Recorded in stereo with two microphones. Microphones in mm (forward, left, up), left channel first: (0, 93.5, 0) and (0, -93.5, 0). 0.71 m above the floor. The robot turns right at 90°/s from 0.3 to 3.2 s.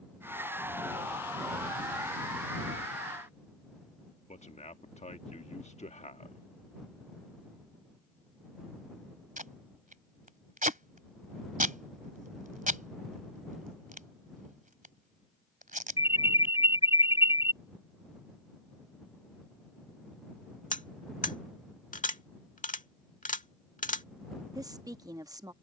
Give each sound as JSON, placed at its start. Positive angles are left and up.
{"t": 4.3, "sound": "a man speaking", "side_deg": 40}
{"t": 9.4, "sound": "tape being pulled", "side_deg": -45}
{"t": 16.0, "sound": "an alarm", "side_deg": 30}
{"t": 20.7, "sound": "cutlery clinking", "side_deg": 45}
{"t": 24.6, "sound": "a woman speaking", "side_deg": -20}